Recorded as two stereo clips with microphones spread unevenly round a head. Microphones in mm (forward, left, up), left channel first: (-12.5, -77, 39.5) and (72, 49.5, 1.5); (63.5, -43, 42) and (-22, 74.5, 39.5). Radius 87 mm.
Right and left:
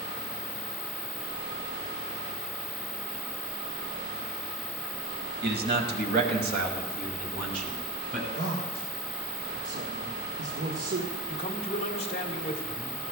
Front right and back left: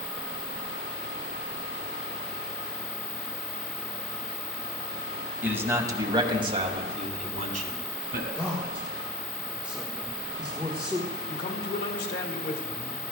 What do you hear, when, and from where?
5.4 s a man speaking: 50° left, 1.9 m; by 8.2 s 100° left, 2.5 m
8.3 s a man speaking: 45° left, 1.4 m
11.3 s a man speaking: 80° right, 1.6 m